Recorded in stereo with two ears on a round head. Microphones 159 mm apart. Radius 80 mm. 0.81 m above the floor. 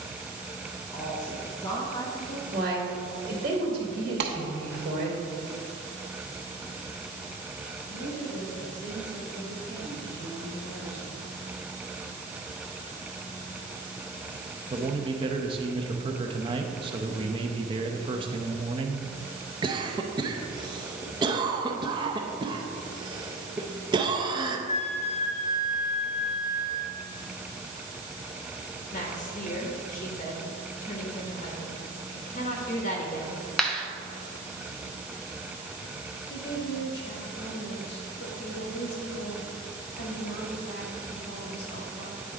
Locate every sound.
0.9 s a woman speaking: 20° left (ahead or behind), 0.8 m
2.5 s a woman speaking: 55° right (ahead or behind), 2.5 m
4.2 s a clap: 65° right (ahead or behind), 1.0 m
7.9 s a woman speaking: 55° left (ahead or behind), 2 m
14.7 s a man speaking: 25° right (ahead or behind), 0.7 m
19.6 s a cough: 25° right (ahead or behind), 0.7 m
24.7 s a flute: 35° left (ahead or behind), 0.9 m
28.9 s a woman speaking: 45° left (ahead or behind), 1.1 m
33.6 s a clap: 5° left (ahead or behind), 0.8 m
36.3 s a woman speaking: 65° left (ahead or behind), 1.5 m